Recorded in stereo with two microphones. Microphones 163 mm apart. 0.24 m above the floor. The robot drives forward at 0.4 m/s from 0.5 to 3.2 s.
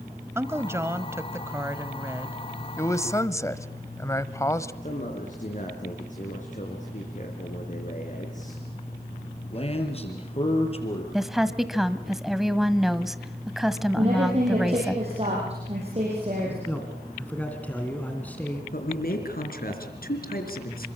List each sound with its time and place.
0.3 s a woman speaking: 15° right (ahead or behind), 1.0 m
2.8 s a man speaking: 15° left (ahead or behind), 1.0 m; by 4.7 s 20° left (ahead or behind), 0.9 m
4.8 s a man speaking: 50° left (ahead or behind), 3.5 m
9.5 s a man speaking: 35° left (ahead or behind), 5.5 m
11.1 s a woman speaking: centre (ahead or behind), 1.3 m
13.9 s a woman speaking: 35° right (ahead or behind), 8 m
16.7 s a man speaking: 10° left (ahead or behind), 3 m
18.7 s a man speaking: 60° left (ahead or behind), 4 m